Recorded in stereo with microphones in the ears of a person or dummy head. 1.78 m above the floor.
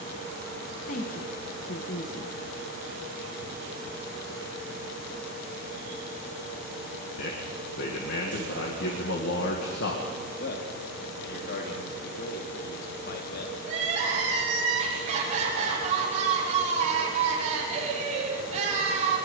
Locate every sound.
0.9 s a woman speaking: 50° left (ahead or behind), 2.0 m
7.2 s a man speaking: 65° left (ahead or behind), 2 m
10.4 s a man speaking: 65° left (ahead or behind), 3 m
13.6 s crying: 40° right (ahead or behind), 9.5 m